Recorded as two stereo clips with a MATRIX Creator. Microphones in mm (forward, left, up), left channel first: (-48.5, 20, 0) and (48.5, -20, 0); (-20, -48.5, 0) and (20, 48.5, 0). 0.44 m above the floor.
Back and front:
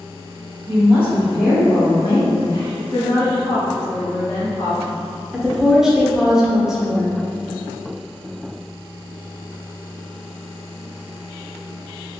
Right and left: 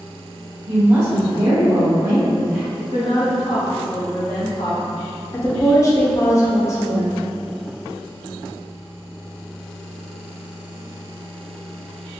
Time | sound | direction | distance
0.7 | a woman speaking | 25° left | 1.4 m
2.8 | a woman speaking | 85° right | 1.6 m
5.3 | a woman speaking | 105° right | 0.8 m